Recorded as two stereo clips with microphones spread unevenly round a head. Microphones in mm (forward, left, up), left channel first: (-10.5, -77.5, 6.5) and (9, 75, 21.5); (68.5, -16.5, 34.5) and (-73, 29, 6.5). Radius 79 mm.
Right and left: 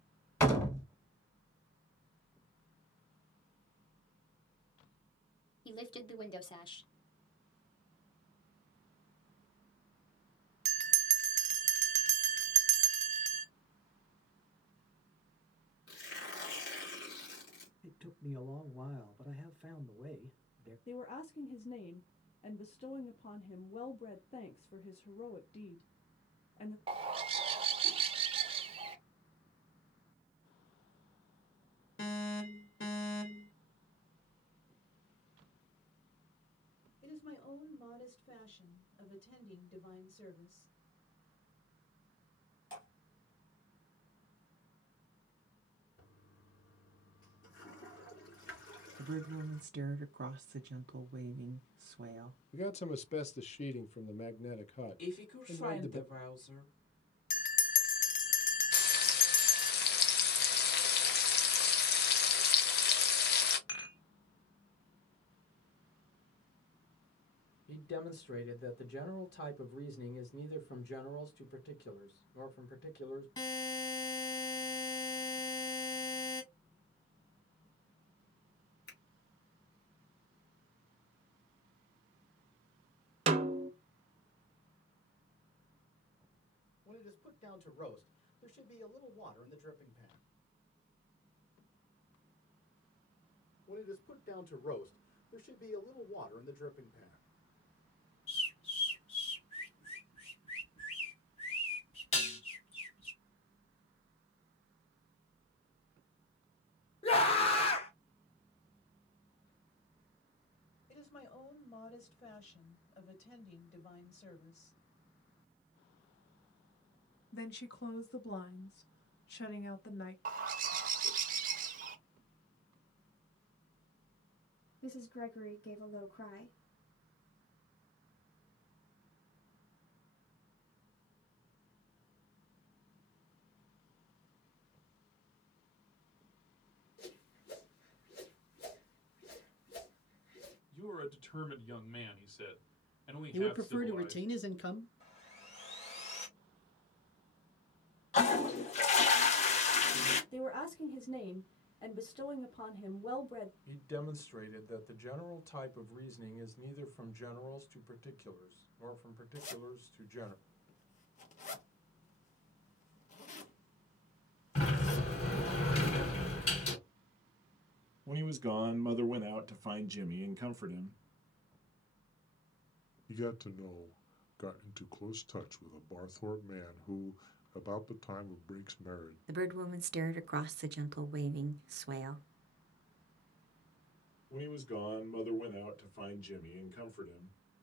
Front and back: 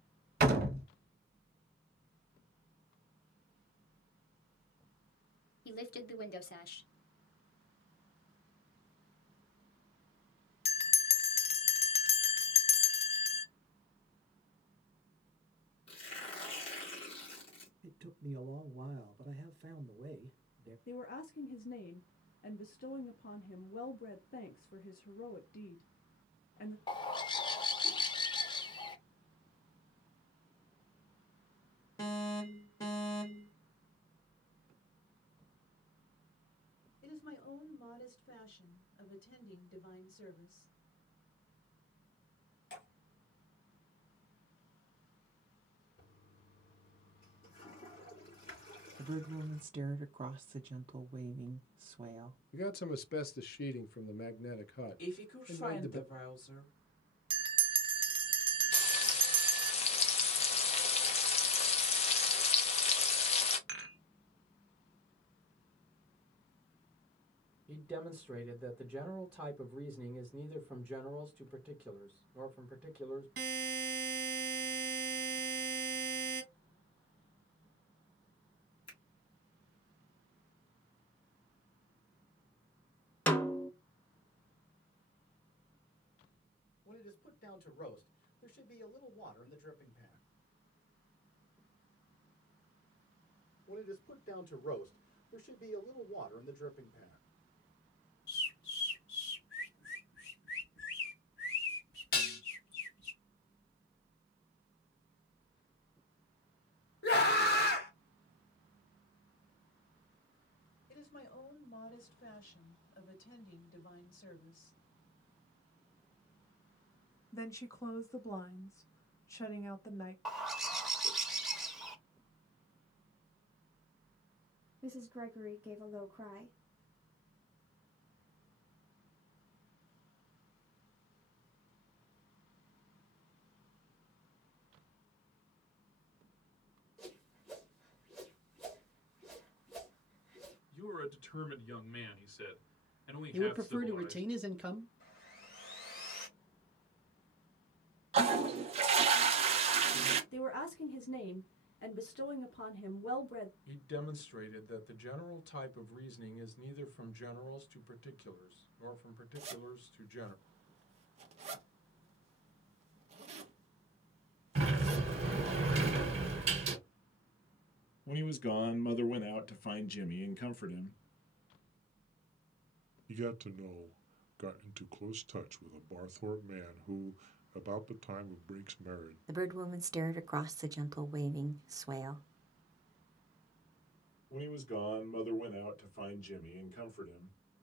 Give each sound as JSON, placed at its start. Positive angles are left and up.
{"t": 0.4, "sound": "a door slam", "azimuth_deg": -170, "distance_m": 1.4}
{"t": 5.7, "sound": "a woman speaking", "azimuth_deg": -40, "distance_m": 1.2}
{"t": 10.7, "sound": "a bell", "azimuth_deg": 35, "distance_m": 0.6}
{"t": 15.9, "sound": "tearing paper", "azimuth_deg": -75, "distance_m": 2.0}
{"t": 17.8, "sound": "a man speaking", "azimuth_deg": 180, "distance_m": 1.1}
{"t": 20.9, "sound": "a woman speaking", "azimuth_deg": -50, "distance_m": 0.6}
{"t": 26.9, "sound": "a bird", "azimuth_deg": 35, "distance_m": 0.5}
{"t": 32.0, "sound": "an alarm", "azimuth_deg": -85, "distance_m": 1.9}
{"t": 37.0, "sound": "a woman speaking", "azimuth_deg": -50, "distance_m": 3.0}
{"t": 42.7, "sound": "dripping", "azimuth_deg": -30, "distance_m": 2.5}
{"t": 46.0, "sound": "a toilet flushing", "azimuth_deg": -70, "distance_m": 3.5}
{"t": 49.0, "sound": "a woman speaking", "azimuth_deg": 105, "distance_m": 0.5}
{"t": 52.5, "sound": "a man speaking", "azimuth_deg": -50, "distance_m": 0.6}
{"t": 55.0, "sound": "a woman speaking", "azimuth_deg": -55, "distance_m": 3.0}
{"t": 57.3, "sound": "a bell", "azimuth_deg": -135, "distance_m": 0.6}
{"t": 58.7, "sound": "frying", "azimuth_deg": -70, "distance_m": 0.8}
{"t": 63.7, "sound": "dishes clattering", "azimuth_deg": -160, "distance_m": 1.1}
{"t": 67.7, "sound": "a man speaking", "azimuth_deg": -110, "distance_m": 1.4}
{"t": 73.4, "sound": "a buzzer", "azimuth_deg": -160, "distance_m": 1.8}
{"t": 78.9, "sound": "a finger snap", "azimuth_deg": -75, "distance_m": 1.9}
{"t": 83.3, "sound": "a snare drum", "azimuth_deg": 50, "distance_m": 0.7}
{"t": 86.8, "sound": "a man speaking", "azimuth_deg": -55, "distance_m": 2.5}
{"t": 93.7, "sound": "a man speaking", "azimuth_deg": -60, "distance_m": 3.0}
{"t": 98.3, "sound": "a bird", "azimuth_deg": -40, "distance_m": 2.5}
{"t": 102.1, "sound": "dishes clattering", "azimuth_deg": -45, "distance_m": 1.7}
{"t": 107.0, "sound": "a scream", "azimuth_deg": -45, "distance_m": 1.4}
{"t": 110.9, "sound": "a woman speaking", "azimuth_deg": -50, "distance_m": 3.0}
{"t": 117.3, "sound": "a woman speaking", "azimuth_deg": -90, "distance_m": 1.3}
{"t": 120.2, "sound": "a bird", "azimuth_deg": 65, "distance_m": 0.7}
{"t": 124.8, "sound": "a woman speaking", "azimuth_deg": -120, "distance_m": 1.2}
{"t": 137.0, "sound": "a whoosh", "azimuth_deg": -95, "distance_m": 1.3}
{"t": 140.7, "sound": "a man speaking", "azimuth_deg": -40, "distance_m": 2.5}
{"t": 143.3, "sound": "a man speaking", "azimuth_deg": -110, "distance_m": 1.1}
{"t": 145.0, "sound": "sawing", "azimuth_deg": -45, "distance_m": 2.0}
{"t": 148.1, "sound": "a toilet flushing", "azimuth_deg": -145, "distance_m": 0.7}
{"t": 150.3, "sound": "a woman speaking", "azimuth_deg": -35, "distance_m": 1.8}
{"t": 153.7, "sound": "a man speaking", "azimuth_deg": -25, "distance_m": 1.2}
{"t": 159.3, "sound": "a zipper", "azimuth_deg": -145, "distance_m": 0.8}
{"t": 164.6, "sound": "a sliding door", "azimuth_deg": -145, "distance_m": 1.6}
{"t": 168.1, "sound": "a man speaking", "azimuth_deg": 15, "distance_m": 0.8}
{"t": 173.1, "sound": "a man speaking", "azimuth_deg": -160, "distance_m": 0.6}
{"t": 179.3, "sound": "a woman speaking", "azimuth_deg": 100, "distance_m": 0.7}
{"t": 184.3, "sound": "a man speaking", "azimuth_deg": -60, "distance_m": 3.0}